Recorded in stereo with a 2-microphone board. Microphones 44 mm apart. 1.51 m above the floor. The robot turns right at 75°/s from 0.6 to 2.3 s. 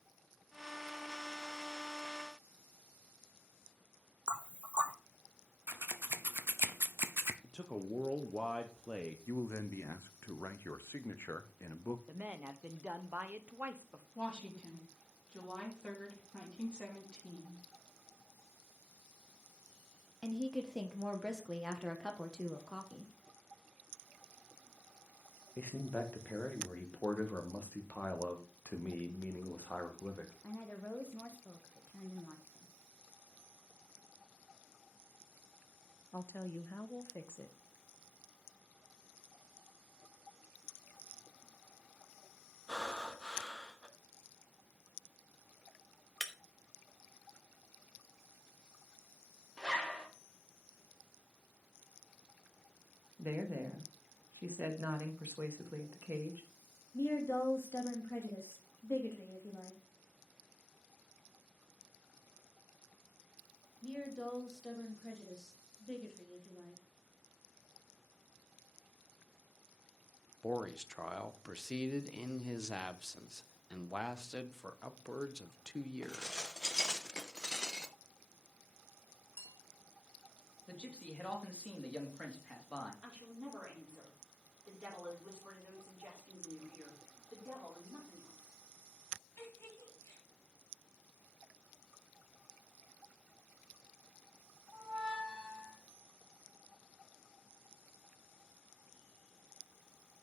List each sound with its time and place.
4.3 s knocking: 25° right (ahead or behind), 1.0 m
5.7 s scissors: 60° right (ahead or behind), 0.6 m
7.4 s a man speaking: 5° left (ahead or behind), 0.8 m
9.3 s a man speaking: 65° left (ahead or behind), 0.7 m
12.1 s a woman speaking: 40° right (ahead or behind), 0.9 m
14.2 s a woman speaking: 30° left (ahead or behind), 3 m
20.2 s a woman speaking: 10° right (ahead or behind), 1.1 m
25.6 s a man speaking: 35° left (ahead or behind), 1.5 m
30.4 s a woman speaking: 40° left (ahead or behind), 1.0 m
36.1 s a woman speaking: 60° left (ahead or behind), 0.8 m
42.7 s breathing: 5° left (ahead or behind), 1.2 m
46.2 s breaking glass: 10° left (ahead or behind), 1.0 m
49.6 s a zipper: 15° left (ahead or behind), 2 m
53.2 s a woman speaking: 50° right (ahead or behind), 1.6 m
56.9 s a woman speaking: 65° left (ahead or behind), 2.5 m
63.8 s a woman speaking: 10° left (ahead or behind), 2.5 m
70.4 s a man speaking: 5° right (ahead or behind), 0.8 m
76.0 s dishes clattering: 10° left (ahead or behind), 0.5 m
79.4 s a bell: 65° left (ahead or behind), 1.7 m
80.7 s a man speaking: 25° left (ahead or behind), 2.5 m
83.0 s a woman speaking: 35° right (ahead or behind), 4 m
89.4 s a giggle: 70° left (ahead or behind), 5.5 m
94.7 s a squeak: 5° right (ahead or behind), 5 m